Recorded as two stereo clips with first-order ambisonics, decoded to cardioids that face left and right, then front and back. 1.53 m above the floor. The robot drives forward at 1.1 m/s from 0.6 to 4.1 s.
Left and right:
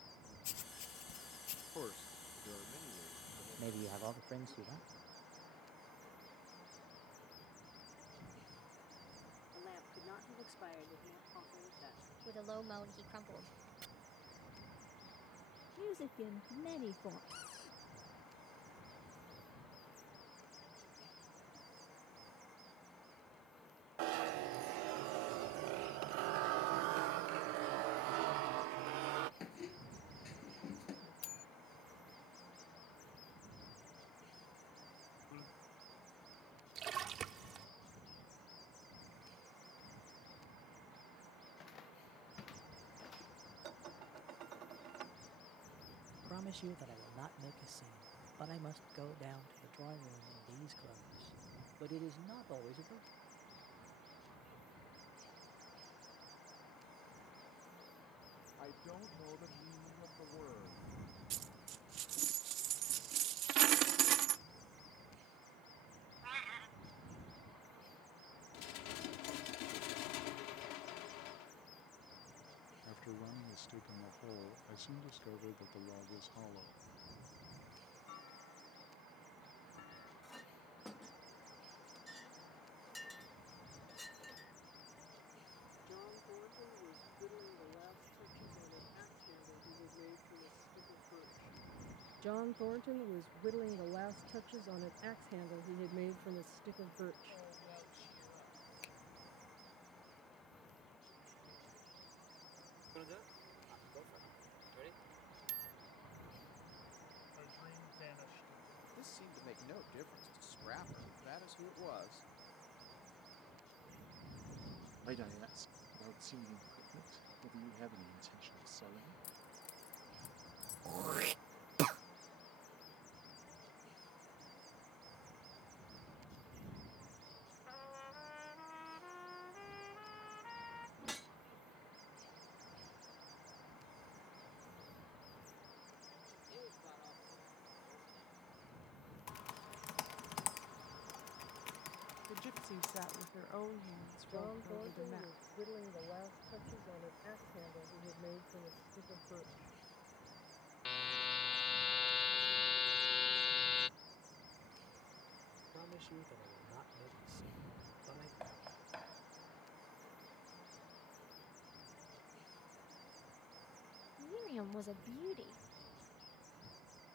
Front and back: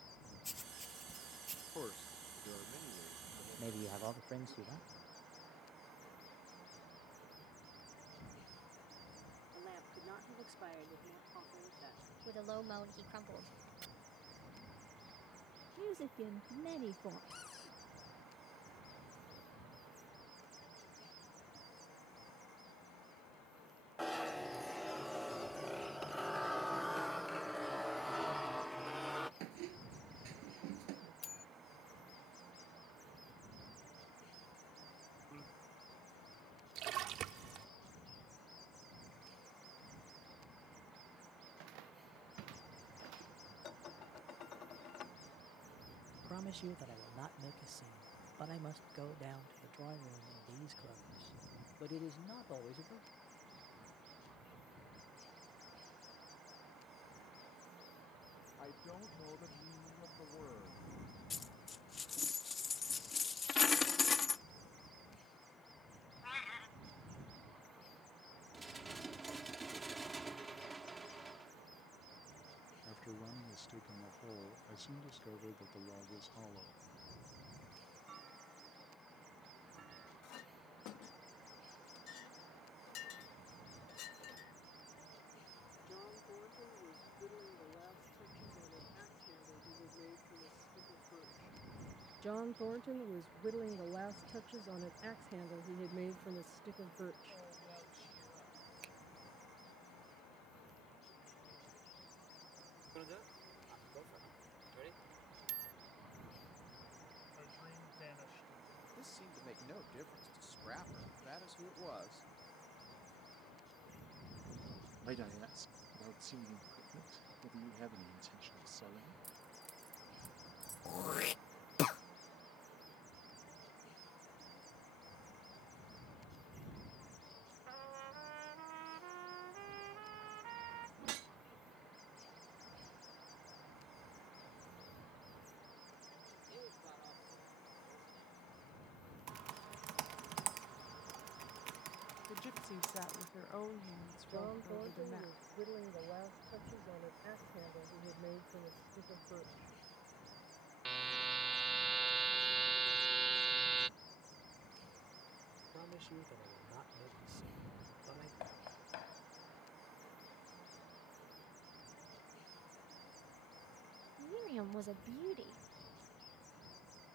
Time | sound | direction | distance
0.4 | writing | 80° left | ?
1.8 | a man speaking | 45° left | ?
3.6 | a man speaking | 95° right | ?
9.5 | a woman speaking | 140° left | ?
12.2 | a woman speaking | 160° right | ?
13.8 | chopping | 135° right | ?
15.8 | a woman speaking | 135° left | ?
17.3 | a cupboard door | 65° left | ?
24.0 | a zipper | 85° right | ?
29.4 | a squeak | 150° left | ?
31.2 | a bell | 60° left | ?
35.3 | a bicycle bell | 100° left | ?
36.8 | a splash | 140° right | ?
41.4 | footsteps | 150° left | ?
43.6 | dishes clattering | 50° right | ?
46.1 | a man speaking | 135° right | ?
51.8 | a man speaking | 50° right | ?
58.6 | a woman speaking | 60° left | ?
61.3 | a dropped coin | 65° right | ?
66.2 | a cat meowing | 65° right | ?
68.5 | dishes clattering | 100° left | ?
72.8 | a man speaking | 85° left | ?
78.1 | a clunk | 110° left | ?
80.2 | a clink | 5° left | ?
85.9 | a woman speaking | 65° left | ?
92.2 | a woman speaking | 105° right | ?
97.3 | a woman speaking | 80° left | ?
98.8 | a finger snap | 115° left | ?
103.0 | a bicycle bell | 135° right | ?
107.3 | a man speaking | 65° left | ?
108.8 | a man speaking | 90° left | ?
115.0 | a man speaking | 130° right | ?
119.2 | keys jangling | 100° left | ?
120.8 | throat clearing | 50° right | ?
127.7 | a trumpet | 165° left | ?
131.0 | a whoosh | straight behind | ?
136.5 | a man speaking | 140° left | ?
139.3 | typing on a keyboard | 135° left | ?
142.3 | a woman speaking | 60° left | ?
144.3 | a woman speaking | 160° left | ?
150.8 | a buzzer | 120° left | ?
155.5 | a man speaking | 140° right | ?
158.4 | knocking | 5° right | ?
164.2 | a woman speaking | 155° left | ?